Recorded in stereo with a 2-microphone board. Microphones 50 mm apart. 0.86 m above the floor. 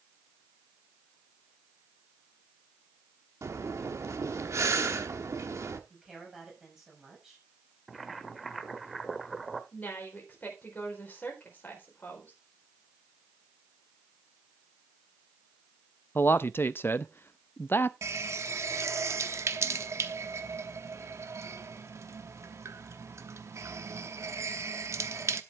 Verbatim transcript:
Now you expect to go to the circus, I suppose. Halati Tate said, "That..."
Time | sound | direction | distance
3.4 | breathing | 70° right (ahead or behind) | 1.1 m
5.9 | a woman speaking | 10° right (ahead or behind) | 6.5 m
7.9 | boiling | centre (ahead or behind) | 1.0 m
9.7 | a woman speaking | 35° left (ahead or behind) | 4 m
16.1 | a man speaking | 45° left (ahead or behind) | 0.5 m
18.0 | a running tap | 65° right (ahead or behind) | 0.8 m